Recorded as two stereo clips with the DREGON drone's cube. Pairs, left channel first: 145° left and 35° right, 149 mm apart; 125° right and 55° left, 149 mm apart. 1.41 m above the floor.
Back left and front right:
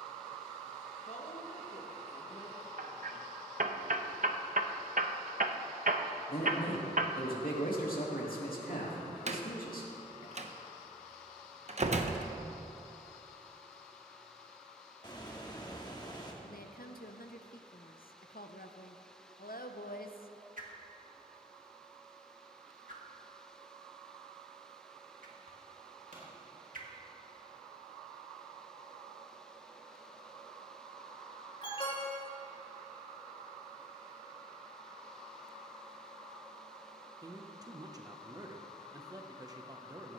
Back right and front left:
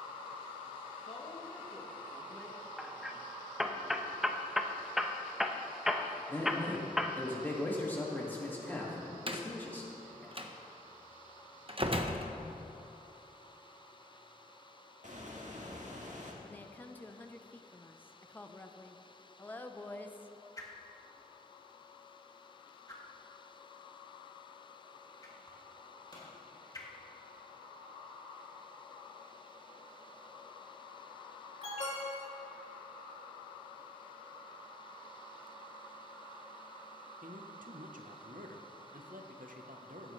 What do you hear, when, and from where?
1.1 s a woman speaking: 175° right, 1.3 m; by 3.3 s 135° left, 2.5 m
2.8 s hammering: 30° right, 0.9 m
6.3 s a man speaking: 160° left, 2 m
9.3 s a door slam: 5° left, 0.9 m
15.0 s a bird: 85° left, 1.6 m
16.4 s a woman speaking: 160° left, 0.8 m
20.6 s a whoosh: 55° right, 1.6 m
26.1 s a pop: 65° right, 3.5 m
31.6 s an alarm: 160° right, 3 m
37.2 s a man speaking: 30° left, 1.1 m